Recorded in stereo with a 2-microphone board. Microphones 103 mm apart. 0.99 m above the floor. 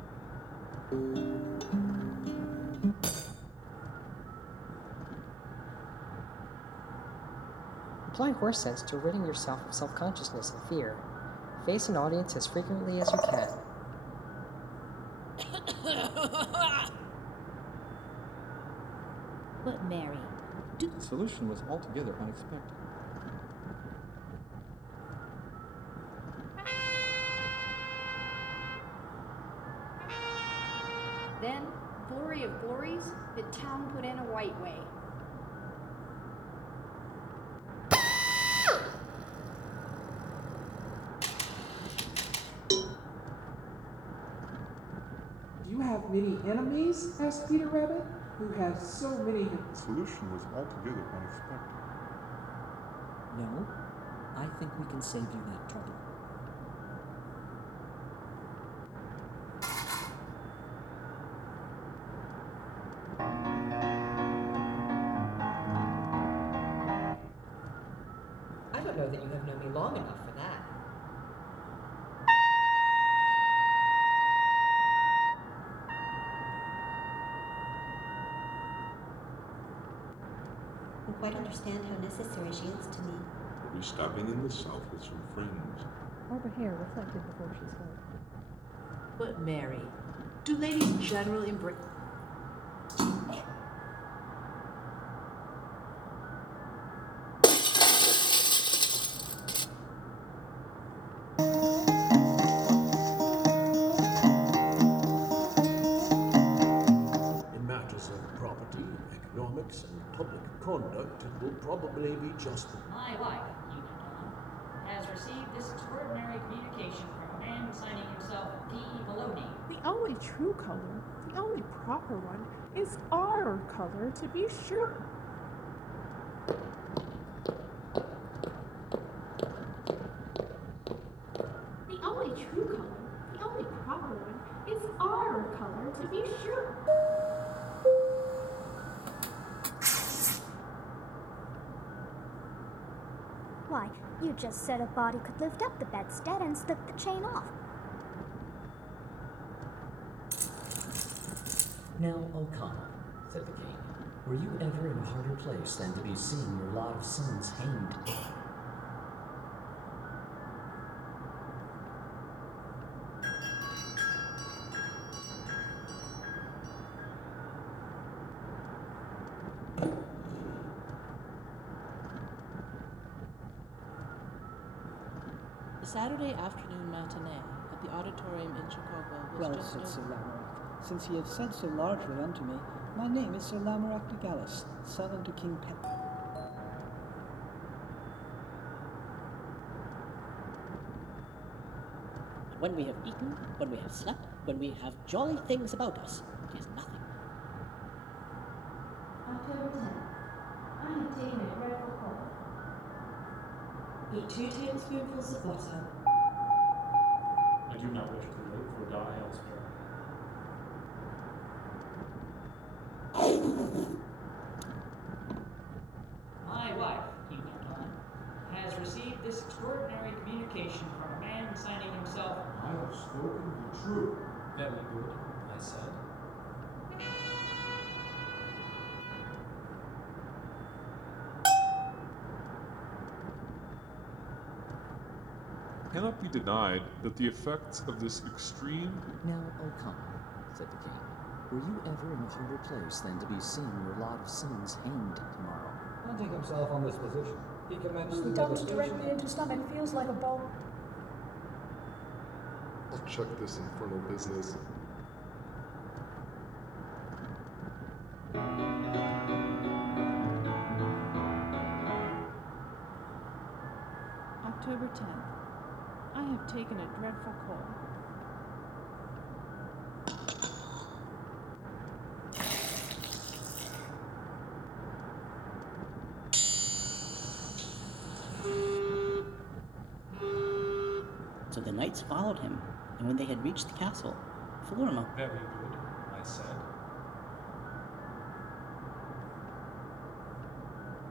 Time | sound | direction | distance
0.9 | a guitar | 65° left (ahead or behind) | 1.0 m
3.0 | breaking glass | 60° left (ahead or behind) | 7.5 m
8.1 | a man speaking | 40° left (ahead or behind) | 1.1 m
13.0 | a bird | 45° left (ahead or behind) | 2.5 m
15.4 | a cough | 60° right (ahead or behind) | 1.2 m
19.6 | a woman speaking | 70° right (ahead or behind) | 1.7 m
21.0 | a man speaking | 50° right (ahead or behind) | 1.6 m
26.6 | a trumpet | 15° left (ahead or behind) | 1.9 m
30.0 | a trumpet | 5° left (ahead or behind) | 6 m
31.4 | a woman speaking | 15° left (ahead or behind) | 3 m
37.9 | a drill | 10° right (ahead or behind) | 2 m
41.2 | a camera shutter | 80° left | 2.5 m
42.7 | a cowbell | 30° right (ahead or behind) | 0.6 m
45.6 | a woman speaking | 30° left (ahead or behind) | 2.5 m
49.7 | a man speaking | 25° right (ahead or behind) | 2 m
53.3 | a man speaking | 60° left (ahead or behind) | 1.4 m
59.6 | dishes clattering | 35° left (ahead or behind) | 1.7 m
63.2 | a piano | 35° right (ahead or behind) | 1.2 m
68.7 | a man speaking | 70° left (ahead or behind) | 3.5 m
72.3 | a trumpet | 5° left (ahead or behind) | 0.9 m
75.9 | a trumpet | 15° right (ahead or behind) | 2.0 m
81.1 | a woman speaking | 70° left (ahead or behind) | 4 m
83.6 | a man speaking | 75° left (ahead or behind) | 3 m
86.3 | a woman speaking | 20° right (ahead or behind) | 0.9 m
89.2 | a woman speaking | 5° left (ahead or behind) | 4 m
90.7 | a splash | 65° right (ahead or behind) | 2.5 m
97.4 | breaking glass | 45° left (ahead or behind) | 0.7 m
101.4 | a guitar | 35° right (ahead or behind) | 1.0 m
107.5 | a man speaking | 30° right (ahead or behind) | 3 m
112.9 | a man speaking | 65° left (ahead or behind) | 8 m
119.7 | a woman speaking | 25° left (ahead or behind) | 1.0 m
126.5 | footsteps | 25° left (ahead or behind) | 2.5 m
131.9 | a woman speaking | 15° left (ahead or behind) | 8.5 m
136.9 | a chime | 60° right (ahead or behind) | 1.2 m
139.8 | tearing paper | 30° right (ahead or behind) | 1.8 m
143.7 | a woman speaking | 20° left (ahead or behind) | 0.6 m
150.3 | keys jangling | 25° right (ahead or behind) | 3 m
152.0 | a man speaking | 20° right (ahead or behind) | 5 m
158.1 | a clunk | 80° right | 1.7 m
163.2 | a doorbell | 45° left (ahead or behind) | 8 m
169.8 | a sliding door | 85° left | 4.5 m
175.8 | a woman speaking | 65° right (ahead or behind) | 1.5 m
179.4 | a man speaking | 60° right (ahead or behind) | 1.9 m
185.8 | a doorbell | 60° left (ahead or behind) | 9 m
192.5 | a man speaking | 70° right (ahead or behind) | 1.6 m
199.3 | a woman speaking | 70° left (ahead or behind) | 8 m
204.1 | a woman speaking | 85° left | 9.5 m
206.1 | an alarm | 60° left (ahead or behind) | 3 m
207.7 | a man speaking | 60° left (ahead or behind) | 9 m
213.1 | tape being pulled | 75° left (ahead or behind) | 1.0 m
216.4 | a man speaking | 90° left | 8.5 m
222.5 | a man speaking | 85° left | 7.5 m
224.6 | a man speaking | 45° left (ahead or behind) | 8 m
226.9 | a trumpet | 70° left (ahead or behind) | 5.5 m
231.4 | a bell | 50° right (ahead or behind) | 1.4 m
235.9 | a man speaking | 40° right (ahead or behind) | 1.1 m
239.2 | a man speaking | 35° left (ahead or behind) | 1.0 m
246.0 | a man speaking | 80° right | 4.5 m
248.1 | a woman speaking | 30° right (ahead or behind) | 5.5 m
252.9 | a man speaking | 5° right (ahead or behind) | 3.5 m
258.3 | a piano | 55° left (ahead or behind) | 6 m
264.4 | a woman speaking | 60° right (ahead or behind) | 1.4 m
270.1 | a dropped coin | 50° right (ahead or behind) | 3 m
272.3 | a crack | 15° left (ahead or behind) | 5 m
276.3 | a chime | 65° right (ahead or behind) | 1.0 m
278.3 | a phone buzzing | 65° right (ahead or behind) | 3 m
281.5 | a man speaking | 80° right | 1.8 m
285.1 | a man speaking | 10° left (ahead or behind) | 6.5 m